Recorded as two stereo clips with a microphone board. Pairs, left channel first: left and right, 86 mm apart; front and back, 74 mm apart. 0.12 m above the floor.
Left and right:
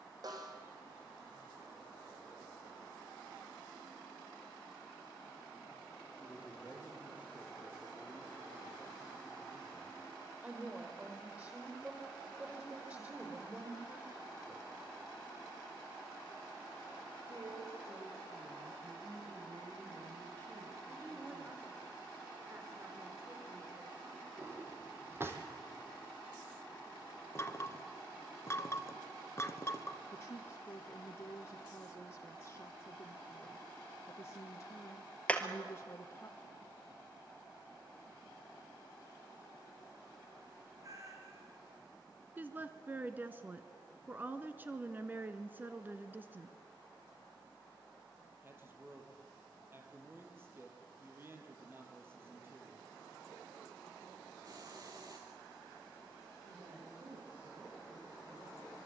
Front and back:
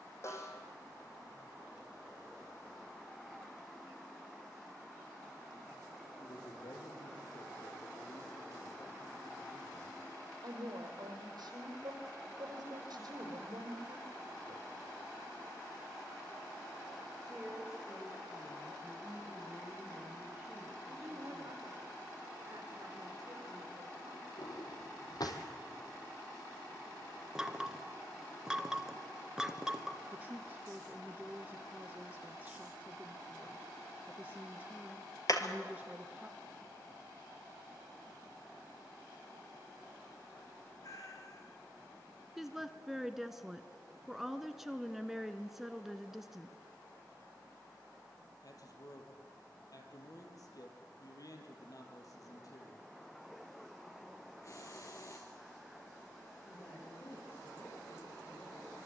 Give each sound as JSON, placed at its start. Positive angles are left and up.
{"t": 0.2, "sound": "a snare drum", "azimuth_deg": -50, "distance_m": 3.5}
{"t": 6.2, "sound": "a man speaking", "azimuth_deg": -15, "distance_m": 6.5}
{"t": 10.4, "sound": "a woman speaking", "azimuth_deg": -160, "distance_m": 5.0}
{"t": 17.3, "sound": "a woman speaking", "azimuth_deg": -95, "distance_m": 9.5}
{"t": 20.9, "sound": "a woman speaking", "azimuth_deg": -150, "distance_m": 7.5}
{"t": 24.4, "sound": "a drawer", "azimuth_deg": -30, "distance_m": 2.5}
{"t": 27.4, "sound": "knocking", "azimuth_deg": 105, "distance_m": 1.5}
{"t": 30.1, "sound": "a woman speaking", "azimuth_deg": 120, "distance_m": 1.2}
{"t": 35.3, "sound": "hammering", "azimuth_deg": 15, "distance_m": 2.5}
{"t": 40.8, "sound": "a cat meowing", "azimuth_deg": -40, "distance_m": 3.5}
{"t": 42.4, "sound": "a woman speaking", "azimuth_deg": -100, "distance_m": 1.4}
{"t": 48.4, "sound": "a man speaking", "azimuth_deg": -30, "distance_m": 4.0}
{"t": 54.4, "sound": "a hiss", "azimuth_deg": -45, "distance_m": 3.0}
{"t": 56.5, "sound": "a woman speaking", "azimuth_deg": -60, "distance_m": 7.0}